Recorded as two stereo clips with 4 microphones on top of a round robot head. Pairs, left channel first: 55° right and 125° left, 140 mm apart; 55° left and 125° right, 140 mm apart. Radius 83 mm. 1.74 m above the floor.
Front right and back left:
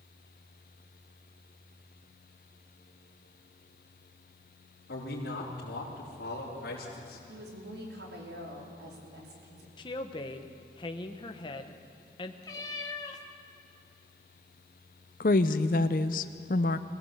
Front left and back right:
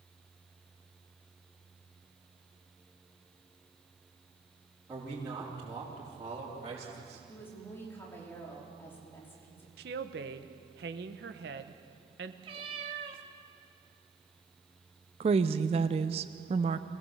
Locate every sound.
4.9 s a man speaking: 55° right, 3.5 m; by 7.2 s 75° right, 5 m
7.3 s a woman speaking: 130° left, 5 m
9.8 s a woman speaking: 115° right, 1.3 m
12.4 s a cat meowing: 100° right, 1.2 m
15.2 s a woman speaking: 80° right, 0.8 m